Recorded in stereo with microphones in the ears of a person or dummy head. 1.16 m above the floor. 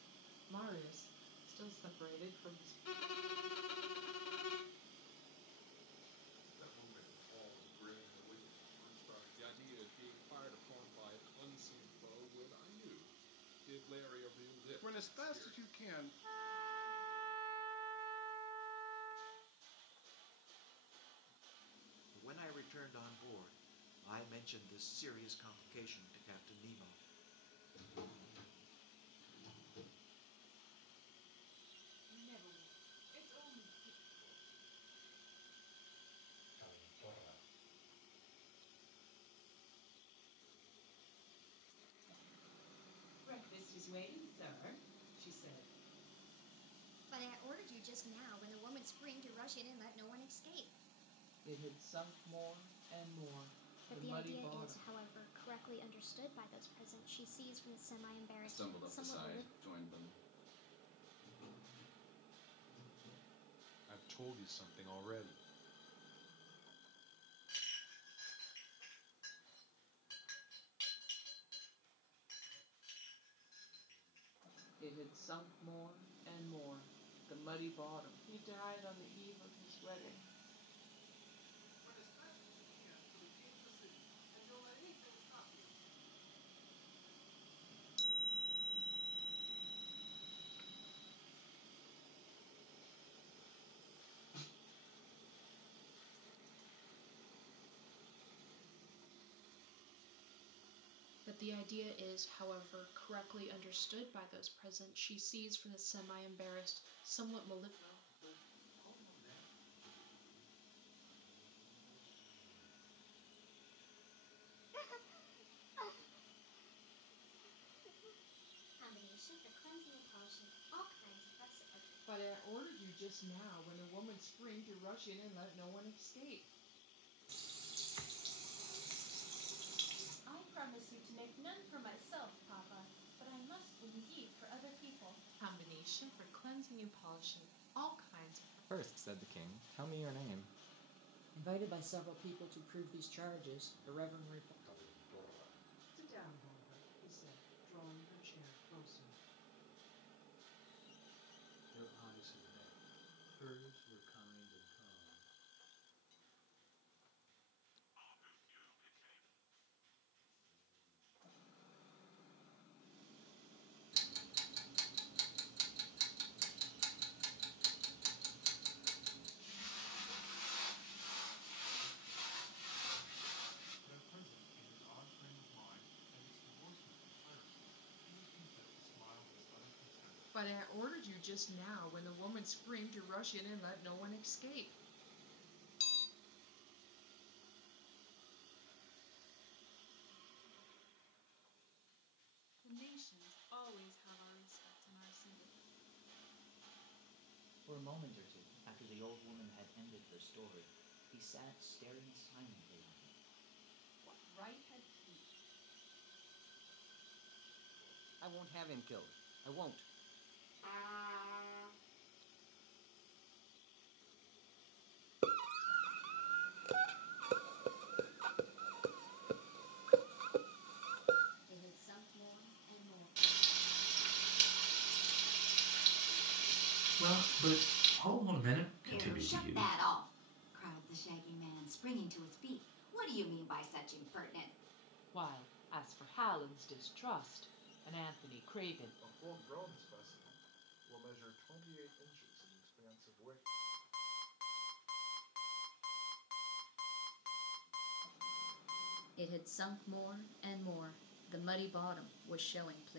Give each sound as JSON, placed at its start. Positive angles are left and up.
{"t": 0.5, "sound": "a woman speaking", "side_deg": -65, "distance_m": 1.4}
{"t": 2.9, "sound": "a violin", "side_deg": 75, "distance_m": 0.6}
{"t": 6.6, "sound": "a man speaking", "side_deg": 65, "distance_m": 3.5}
{"t": 9.4, "sound": "a man speaking", "side_deg": -60, "distance_m": 0.9}
{"t": 14.8, "sound": "a man speaking", "side_deg": 65, "distance_m": 0.8}
{"t": 16.2, "sound": "a trumpet", "side_deg": -25, "distance_m": 0.9}
{"t": 22.1, "sound": "a man speaking", "side_deg": 70, "distance_m": 1.2}
{"t": 27.7, "sound": "a drawer", "side_deg": 60, "distance_m": 1.3}
{"t": 32.1, "sound": "a woman speaking", "side_deg": -55, "distance_m": 1.4}
{"t": 36.6, "sound": "a man speaking", "side_deg": 50, "distance_m": 4.5}
{"t": 43.2, "sound": "a woman speaking", "side_deg": 75, "distance_m": 3.5}
{"t": 47.1, "sound": "a woman speaking", "side_deg": -50, "distance_m": 1.1}
{"t": 51.5, "sound": "a woman speaking", "side_deg": -35, "distance_m": 1.1}
{"t": 53.9, "sound": "a woman speaking", "side_deg": 45, "distance_m": 0.6}
{"t": 58.4, "sound": "a man speaking", "side_deg": 70, "distance_m": 1.7}
{"t": 61.2, "sound": "a drawer", "side_deg": 55, "distance_m": 3.5}
{"t": 63.9, "sound": "a man speaking", "side_deg": 0, "distance_m": 0.7}
{"t": 67.5, "sound": "a clink", "side_deg": 25, "distance_m": 2.5}
{"t": 72.8, "sound": "a clink", "side_deg": 30, "distance_m": 2.5}
{"t": 74.8, "sound": "a woman speaking", "side_deg": 15, "distance_m": 1.4}
{"t": 78.3, "sound": "a woman speaking", "side_deg": 15, "distance_m": 1.5}
{"t": 81.8, "sound": "a man speaking", "side_deg": 70, "distance_m": 3.0}
{"t": 87.6, "sound": "a chime", "side_deg": 5, "distance_m": 0.5}
{"t": 94.3, "sound": "a snare drum", "side_deg": 50, "distance_m": 4.0}
{"t": 101.3, "sound": "a woman speaking", "side_deg": -45, "distance_m": 1.3}
{"t": 107.8, "sound": "a man speaking", "side_deg": 65, "distance_m": 4.0}
{"t": 114.7, "sound": "a gasp", "side_deg": 15, "distance_m": 0.5}
{"t": 118.8, "sound": "a woman speaking", "side_deg": 50, "distance_m": 2.5}
{"t": 122.1, "sound": "a woman speaking", "side_deg": 40, "distance_m": 0.8}
{"t": 127.3, "sound": "a running tap", "side_deg": -30, "distance_m": 0.9}
{"t": 130.3, "sound": "a woman speaking", "side_deg": -25, "distance_m": 1.7}
{"t": 135.4, "sound": "a woman speaking", "side_deg": -75, "distance_m": 1.9}
{"t": 138.7, "sound": "a man speaking", "side_deg": -15, "distance_m": 0.5}
{"t": 141.3, "sound": "a woman speaking", "side_deg": -45, "distance_m": 0.7}
{"t": 144.6, "sound": "a man speaking", "side_deg": 65, "distance_m": 4.0}
{"t": 145.9, "sound": "a woman speaking", "side_deg": 50, "distance_m": 4.5}
{"t": 151.7, "sound": "a man speaking", "side_deg": 90, "distance_m": 3.0}
{"t": 158.0, "sound": "whispering", "side_deg": 75, "distance_m": 0.9}
{"t": 163.9, "sound": "ticking", "side_deg": -85, "distance_m": 2.0}
{"t": 169.4, "sound": "footsteps", "side_deg": 35, "distance_m": 1.9}
{"t": 173.8, "sound": "a man speaking", "side_deg": 35, "distance_m": 3.0}
{"t": 180.3, "sound": "a woman speaking", "side_deg": 55, "distance_m": 0.9}
{"t": 185.8, "sound": "a bell", "side_deg": 40, "distance_m": 0.5}
{"t": 192.6, "sound": "a woman speaking", "side_deg": 75, "distance_m": 1.2}
{"t": 197.7, "sound": "a man speaking", "side_deg": -40, "distance_m": 1.1}
{"t": 204.1, "sound": "a woman speaking", "side_deg": 10, "distance_m": 1.9}
{"t": 208.2, "sound": "a man speaking", "side_deg": -75, "distance_m": 0.7}
{"t": 210.6, "sound": "a trumpet", "side_deg": 70, "distance_m": 3.5}
{"t": 215.2, "sound": "a scream", "side_deg": -35, "distance_m": 0.6}
{"t": 221.5, "sound": "a woman speaking", "side_deg": 55, "distance_m": 2.0}
{"t": 223.2, "sound": "frying", "side_deg": -40, "distance_m": 2.0}
{"t": 227.0, "sound": "a man speaking", "side_deg": -50, "distance_m": 2.5}
{"t": 228.9, "sound": "a woman speaking", "side_deg": 85, "distance_m": 1.9}
{"t": 235.1, "sound": "a woman speaking", "side_deg": 30, "distance_m": 0.9}
{"t": 239.0, "sound": "a man speaking", "side_deg": -10, "distance_m": 1.5}
{"t": 243.5, "sound": "an alarm clock", "side_deg": 60, "distance_m": 1.1}
{"t": 249.2, "sound": "a woman speaking", "side_deg": 65, "distance_m": 0.9}